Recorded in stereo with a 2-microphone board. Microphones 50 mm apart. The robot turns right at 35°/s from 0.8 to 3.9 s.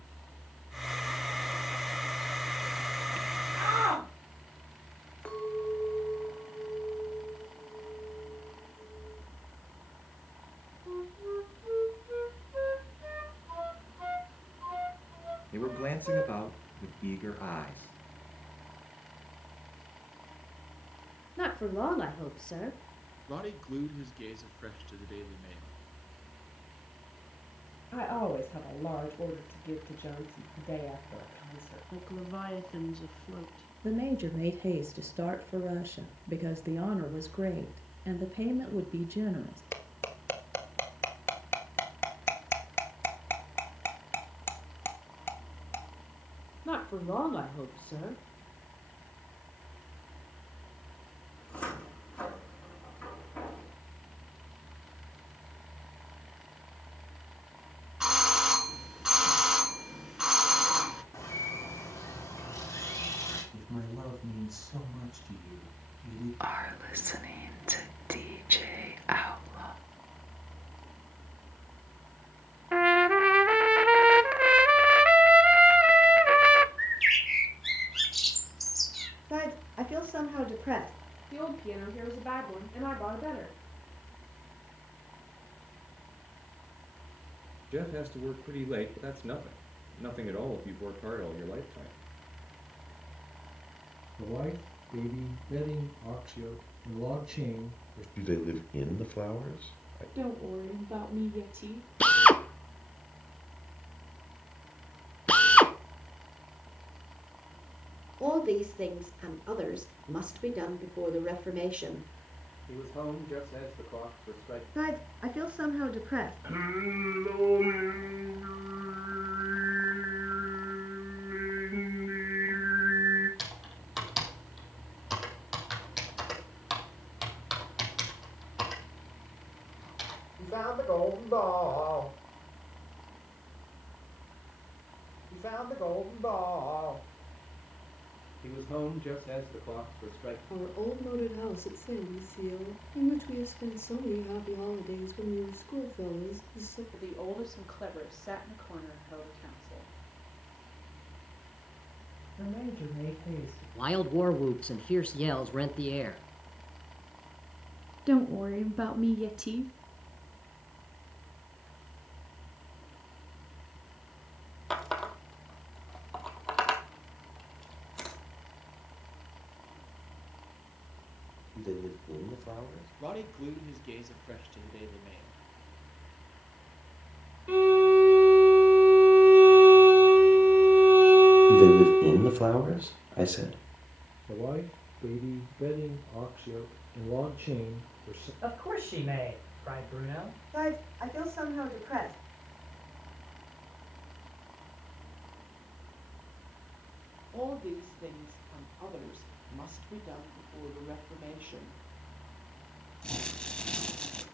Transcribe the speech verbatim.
They were glancing about with eager eyes. Not for long, I hope, sir. Roddy glued his gaze afresh to the Daily Mail. I always have a large order to give to Johnson the day after a concert. Like leviathans afloat. The major made haste to start for Russia because the honor was great and the payment would be generous. Not for long, I hope, sir. If my love means so much to you, you are listening to D J Outlaw. Besides, I feel somehow depressed. The old piano here was a bad one, and I bought a better. Jeff has to work pretty late, but that's nothing. Nothing at all if you've worked hard all your lifetime. The wife, baby, bedding, ox yoke, and log chain. Do they live in the flowers? I... Don't worry about me, Yeti. All these things and others must be done before the Reformation. He was home just as the clock was striking. Besides, I feel somehow depressed. We found the golden ball. We found the golden ball. He was home just as the clock was striking. Our old moated house at Sandy Seal, in which we have spent so many happy holidays when we were schoolfellows, is so... The oldest and cleverest sat in a corner and held a council. The major made haste. Wild war whoops and fierce yells rent the air. Don't worry about me, Yeti. Do they live in the flowers? Roddy glued his gaze afresh to the Daily Mail. Do they live in the flowers? I said. The wife, baby, bedding, ox yoke, and log chain were so... Of course she may, cried Bruno. Besides, I feel somehow depressed. All these things and others must be done before the Reformation.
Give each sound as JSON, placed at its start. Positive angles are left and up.
{"t": 3.5, "sound": "a shout", "side_deg": -55, "distance_m": 4.5}
{"t": 5.2, "sound": "a clink", "side_deg": 25, "distance_m": 1.7}
{"t": 10.9, "sound": "a flute", "side_deg": -30, "distance_m": 1.0}
{"t": 15.5, "sound": "a man speaking", "side_deg": 40, "distance_m": 2.0}
{"t": 21.4, "sound": "a woman speaking", "side_deg": 15, "distance_m": 2.5}
{"t": 23.3, "sound": "a man speaking", "side_deg": 0, "distance_m": 1.4}
{"t": 27.9, "sound": "a woman speaking", "side_deg": 55, "distance_m": 2.0}
{"t": 31.9, "sound": "a woman speaking", "side_deg": 15, "distance_m": 1.1}
{"t": 33.8, "sound": "a woman speaking", "side_deg": -55, "distance_m": 2.0}
{"t": 39.7, "sound": "cutlery clinking", "side_deg": 50, "distance_m": 1.4}
{"t": 46.6, "sound": "a woman speaking", "side_deg": 25, "distance_m": 3.0}
{"t": 51.4, "sound": "a cupboard door", "side_deg": 25, "distance_m": 6.5}
{"t": 58.0, "sound": "a doorbell", "side_deg": -10, "distance_m": 1.8}
{"t": 61.1, "sound": "a bird", "side_deg": 75, "distance_m": 4.0}
{"t": 63.5, "sound": "a man speaking", "side_deg": -5, "distance_m": 6.0}
{"t": 66.4, "sound": "whispering", "side_deg": -45, "distance_m": 1.4}
{"t": 72.7, "sound": "a trumpet", "side_deg": -25, "distance_m": 0.6}
{"t": 76.8, "sound": "a bird", "side_deg": 0, "distance_m": 1.5}
{"t": 79.3, "sound": "a woman speaking", "side_deg": -40, "distance_m": 3.0}
{"t": 81.3, "sound": "a woman speaking", "side_deg": 10, "distance_m": 3.0}
{"t": 87.7, "sound": "a man speaking", "side_deg": -40, "distance_m": 1.9}
{"t": 94.2, "sound": "a man speaking", "side_deg": -15, "distance_m": 2.0}
{"t": 98.2, "sound": "a man speaking", "side_deg": 30, "distance_m": 1.7}
{"t": 100.2, "sound": "a woman speaking", "side_deg": -55, "distance_m": 3.0}
{"t": 102.0, "sound": "a drill", "side_deg": 30, "distance_m": 0.6}
{"t": 108.2, "sound": "a woman speaking", "side_deg": -30, "distance_m": 2.0}
{"t": 112.7, "sound": "a man speaking", "side_deg": 55, "distance_m": 4.0}
{"t": 114.8, "sound": "a woman speaking", "side_deg": -25, "distance_m": 1.2}
{"t": 116.4, "sound": "singing", "side_deg": -65, "distance_m": 6.0}
{"t": 123.4, "sound": "typing on a keyboard", "side_deg": -5, "distance_m": 4.0}
{"t": 130.4, "sound": "a man speaking", "side_deg": 65, "distance_m": 5.0}
{"t": 135.3, "sound": "a man speaking", "side_deg": 65, "distance_m": 2.5}
{"t": 138.4, "sound": "a man speaking", "side_deg": 30, "distance_m": 3.5}
{"t": 140.5, "sound": "a woman speaking", "side_deg": 55, "distance_m": 2.5}
{"t": 146.9, "sound": "a woman speaking", "side_deg": 5, "distance_m": 6.0}
{"t": 152.4, "sound": "a woman speaking", "side_deg": 40, "distance_m": 5.5}
{"t": 153.8, "sound": "a man speaking", "side_deg": 25, "distance_m": 1.1}
{"t": 158.1, "sound": "a woman speaking", "side_deg": -15, "distance_m": 1.1}
{"t": 164.7, "sound": "a running tap", "side_deg": 5, "distance_m": 2.5}
{"t": 171.6, "sound": "a man speaking", "side_deg": 0, "distance_m": 4.0}
{"t": 173.0, "sound": "a man speaking", "side_deg": -5, "distance_m": 3.0}
{"t": 177.5, "sound": "a violin", "side_deg": -40, "distance_m": 1.7}
{"t": 181.5, "sound": "a man speaking", "side_deg": -35, "distance_m": 4.5}
{"t": 184.3, "sound": "a man speaking", "side_deg": -45, "distance_m": 2.0}
{"t": 188.4, "sound": "a man speaking", "side_deg": -45, "distance_m": 6.5}
{"t": 190.5, "sound": "a woman speaking", "side_deg": -55, "distance_m": 7.5}
{"t": 197.3, "sound": "a woman speaking", "side_deg": -35, "distance_m": 3.5}
{"t": 203.0, "sound": "crumpling", "side_deg": 20, "distance_m": 1.4}